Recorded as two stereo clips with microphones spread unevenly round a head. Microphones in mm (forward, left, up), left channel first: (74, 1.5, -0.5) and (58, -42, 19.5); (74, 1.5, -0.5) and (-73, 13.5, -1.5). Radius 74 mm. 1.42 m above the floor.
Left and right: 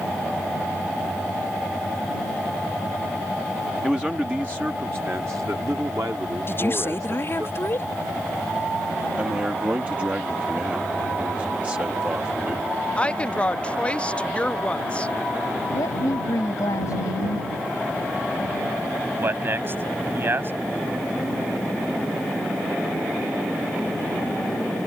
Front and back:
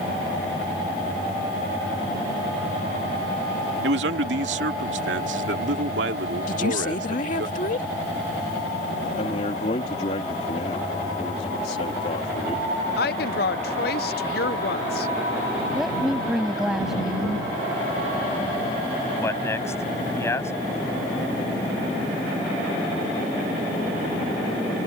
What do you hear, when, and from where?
3.8 s a man speaking: 165° left; by 7.5 s 170° right
6.5 s a woman speaking: 30° left
9.2 s a man speaking: 55° right
13.0 s a woman speaking: 15° left
15.8 s a woman speaking: 90° left
19.2 s a man speaking: 80° right